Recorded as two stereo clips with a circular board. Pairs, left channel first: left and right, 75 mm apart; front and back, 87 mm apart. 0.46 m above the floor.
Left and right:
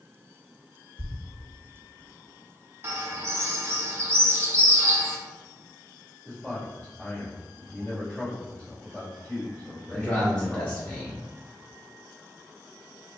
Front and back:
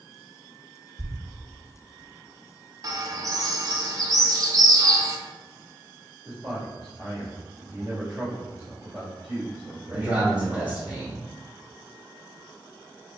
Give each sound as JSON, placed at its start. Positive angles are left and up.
{"t": 1.0, "sound": "a thud", "azimuth_deg": -105, "distance_m": 0.6}
{"t": 2.8, "sound": "a bird", "azimuth_deg": -140, "distance_m": 0.5}
{"t": 6.2, "sound": "a man speaking", "azimuth_deg": 165, "distance_m": 1.6}
{"t": 9.9, "sound": "a man speaking", "azimuth_deg": 140, "distance_m": 0.9}